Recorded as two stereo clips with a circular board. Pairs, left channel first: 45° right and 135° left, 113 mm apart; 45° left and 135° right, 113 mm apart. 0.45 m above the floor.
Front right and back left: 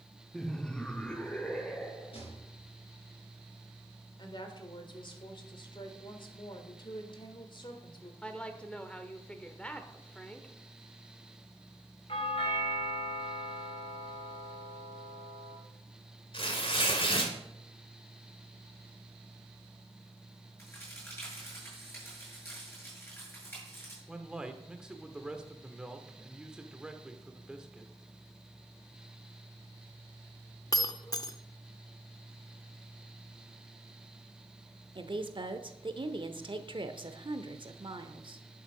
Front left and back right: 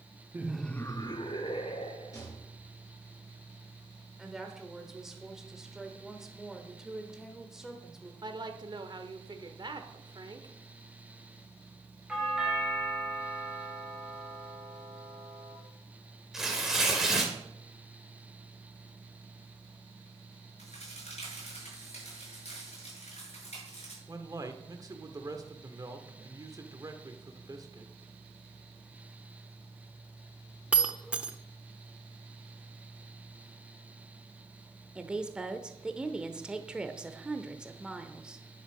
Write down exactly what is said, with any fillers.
And afterwards he was forced to strike once more the two entangled serpents. I'd like to know how you figured that, Frank. When light, mix it with the rest of the milk and use it directly for the biscuit. In these boats, the Indians take trips of hundreds of miles.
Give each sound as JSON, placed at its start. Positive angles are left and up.
{"t": 0.3, "sound": "laughter", "azimuth_deg": -125, "distance_m": 0.7}
{"t": 2.1, "sound": "a rattle", "azimuth_deg": -15, "distance_m": 6.0}
{"t": 4.2, "sound": "a woman speaking", "azimuth_deg": -50, "distance_m": 1.7}
{"t": 8.2, "sound": "a woman speaking", "azimuth_deg": -120, "distance_m": 1.1}
{"t": 12.1, "sound": "a doorbell", "azimuth_deg": -50, "distance_m": 3.5}
{"t": 16.3, "sound": "tearing paper", "azimuth_deg": -50, "distance_m": 2.0}
{"t": 20.6, "sound": "a crack", "azimuth_deg": 25, "distance_m": 7.0}
{"t": 24.1, "sound": "a man speaking", "azimuth_deg": -150, "distance_m": 1.1}
{"t": 30.7, "sound": "breaking glass", "azimuth_deg": -65, "distance_m": 0.7}
{"t": 35.0, "sound": "a woman speaking", "azimuth_deg": 145, "distance_m": 1.0}